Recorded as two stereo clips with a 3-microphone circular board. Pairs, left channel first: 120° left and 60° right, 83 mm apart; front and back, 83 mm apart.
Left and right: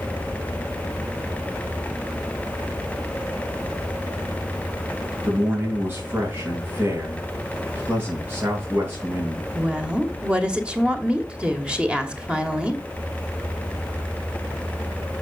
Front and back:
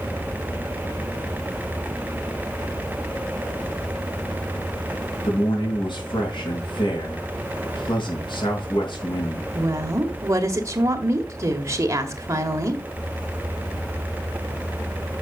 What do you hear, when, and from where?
5.2 s a man speaking: straight ahead, 5.5 m
9.6 s a woman speaking: 135° right, 1.9 m